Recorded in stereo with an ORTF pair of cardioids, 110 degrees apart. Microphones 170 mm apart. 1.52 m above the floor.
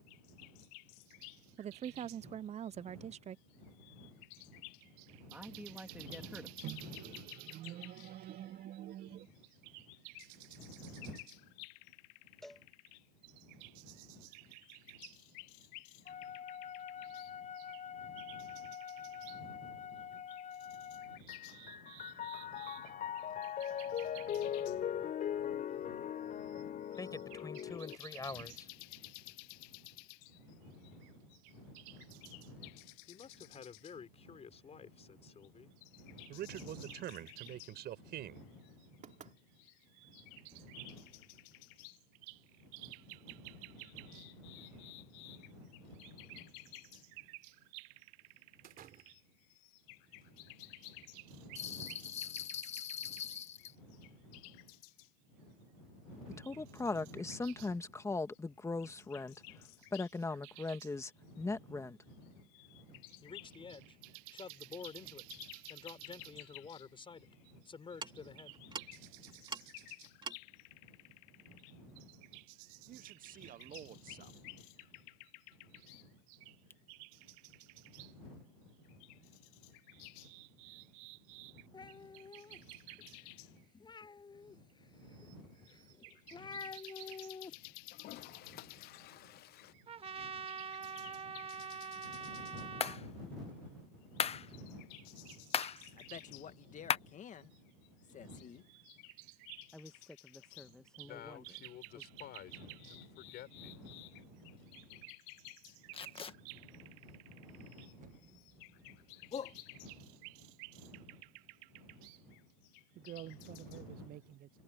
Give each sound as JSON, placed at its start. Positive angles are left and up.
{"t": 1.6, "sound": "a woman speaking", "azimuth_deg": -40}
{"t": 5.3, "sound": "a man speaking", "azimuth_deg": -10}
{"t": 6.6, "sound": "a microwave", "azimuth_deg": -65}
{"t": 12.4, "sound": "a cowbell", "azimuth_deg": 0}
{"t": 16.1, "sound": "a flute", "azimuth_deg": 50}
{"t": 21.3, "sound": "a piano", "azimuth_deg": 50}
{"t": 27.0, "sound": "a man speaking", "azimuth_deg": 20}
{"t": 33.1, "sound": "a man speaking", "azimuth_deg": 35}
{"t": 36.3, "sound": "a man speaking", "azimuth_deg": -70}
{"t": 39.0, "sound": "knocking", "azimuth_deg": -45}
{"t": 48.6, "sound": "a door slam", "azimuth_deg": -60}
{"t": 51.5, "sound": "a bell", "azimuth_deg": 40}
{"t": 56.3, "sound": "a woman speaking", "azimuth_deg": 15}
{"t": 63.2, "sound": "a man speaking", "azimuth_deg": 30}
{"t": 68.0, "sound": "ticking", "azimuth_deg": -25}
{"t": 72.9, "sound": "a man speaking", "azimuth_deg": -55}
{"t": 76.7, "sound": "a finger snap", "azimuth_deg": 15}
{"t": 81.7, "sound": "a cat meowing", "azimuth_deg": 25}
{"t": 87.9, "sound": "a toilet flushing", "azimuth_deg": 65}
{"t": 89.9, "sound": "a trumpet", "azimuth_deg": -35}
{"t": 92.8, "sound": "a clap", "azimuth_deg": 35}
{"t": 96.0, "sound": "a man speaking", "azimuth_deg": 45}
{"t": 99.7, "sound": "a woman speaking", "azimuth_deg": 5}
{"t": 101.0, "sound": "a man speaking", "azimuth_deg": 70}
{"t": 105.9, "sound": "tape being pulled", "azimuth_deg": 30}
{"t": 108.0, "sound": "an explosion", "azimuth_deg": -45}
{"t": 109.3, "sound": "a shout", "azimuth_deg": 40}
{"t": 113.0, "sound": "a man speaking", "azimuth_deg": -60}